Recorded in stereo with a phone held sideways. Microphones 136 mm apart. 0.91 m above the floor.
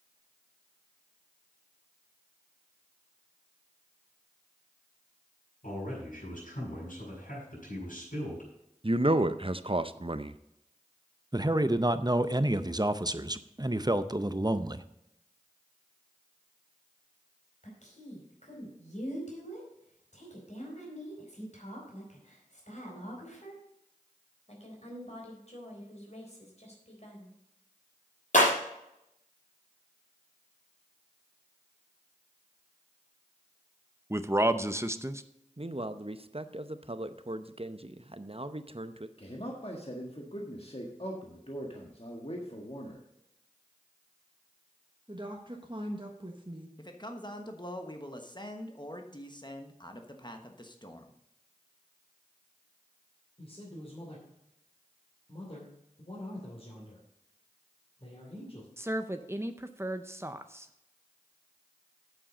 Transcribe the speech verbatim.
Already she was trembling so that half the tea was spilled. You know it has cost money. But Harry did not know any of these officers, and he felt a little lonely. Paquis, couldn't you do it? Take it down, I mean, as he talked like a stylographer? Like an unbodied joy whose race has just begun. With Rob's assistance? Meanwhile, the respect of the public towards Genji had now returned to it. Get him up, I said, and for goodness sake, open the door, Thomas. I'll wait for Warner. The doctor climbed up with me. If it comes on to blow, we will ascend or descend out of the path of the storm. He said to his mother, Mother, what are those yonder? They are angels. Serve with any preferred sauce.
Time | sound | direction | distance
5.6 | a man speaking | 80° left | 6.5 m
8.8 | a man speaking | 40° right (ahead or behind) | 0.5 m
11.3 | a man speaking | 30° right (ahead or behind) | 0.5 m
17.6 | a woman speaking | 60° left (ahead or behind) | 4.5 m
24.5 | a woman speaking | 55° left (ahead or behind) | 4 m
28.3 | breaking glass | 65° left (ahead or behind) | 6 m
34.1 | a man speaking | 20° right (ahead or behind) | 0.6 m
35.6 | a man speaking | 45° right (ahead or behind) | 0.6 m
39.2 | a man speaking | 45° left (ahead or behind) | 1.5 m
45.1 | a woman speaking | 35° right (ahead or behind) | 1.3 m
46.8 | a man speaking | 35° left (ahead or behind) | 1.1 m
53.4 | a man speaking | 45° left (ahead or behind) | 3 m
58.8 | a woman speaking | 20° right (ahead or behind) | 0.5 m